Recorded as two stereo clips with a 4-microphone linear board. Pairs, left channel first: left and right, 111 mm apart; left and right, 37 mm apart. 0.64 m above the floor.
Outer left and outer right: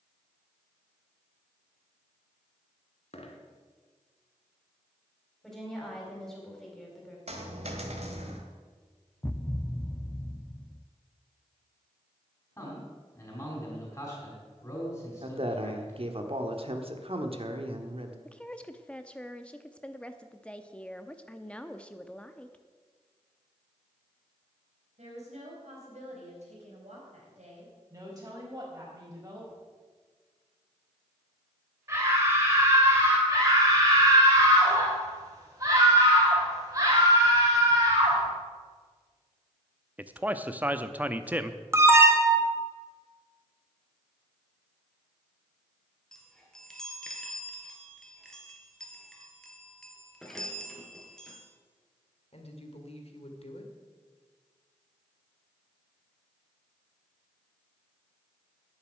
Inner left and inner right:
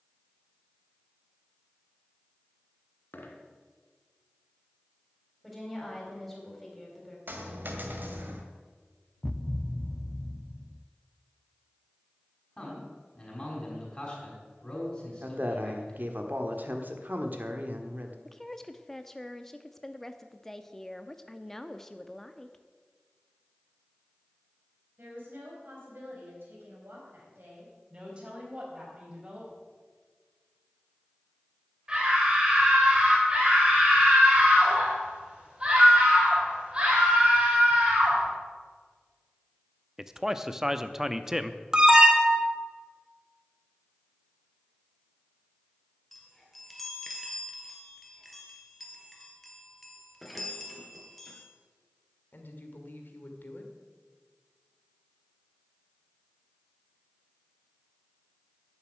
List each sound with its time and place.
3.1 s a dropped coin: 60° left (ahead or behind), 1.7 m
5.4 s a woman speaking: 5° left (ahead or behind), 4 m
7.3 s a dropped coin: 65° right (ahead or behind), 1.7 m
9.2 s a thud: 25° left (ahead or behind), 0.5 m
12.6 s a man speaking: 25° left (ahead or behind), 5.5 m
15.2 s a man speaking: 55° right (ahead or behind), 1.4 m
18.2 s a woman speaking: 10° left (ahead or behind), 0.7 m
25.0 s a woman speaking: 70° right (ahead or behind), 4.5 m
27.9 s a woman speaking: 30° right (ahead or behind), 4.5 m
31.9 s a scream: 30° right (ahead or behind), 5.5 m
33.3 s a scream: 30° right (ahead or behind), 5.5 m
40.0 s a man speaking: 15° right (ahead or behind), 0.6 m
41.7 s an alarm: 25° right (ahead or behind), 1.5 m
46.1 s a chime: 5° left (ahead or behind), 2.0 m
52.3 s a woman speaking: 60° left (ahead or behind), 1.8 m